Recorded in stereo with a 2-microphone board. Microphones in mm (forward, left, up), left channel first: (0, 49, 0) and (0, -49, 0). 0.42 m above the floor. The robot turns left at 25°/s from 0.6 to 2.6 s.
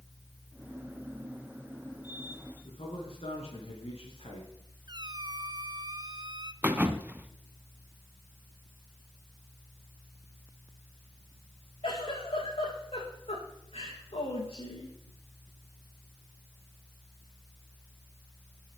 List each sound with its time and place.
2.6 s a man speaking: 80° left, 5 m
4.9 s a squeak: 45° right (ahead or behind), 0.5 m
6.6 s a thud: 20° right (ahead or behind), 1.2 m
11.8 s a giggle: 70° left (ahead or behind), 6.5 m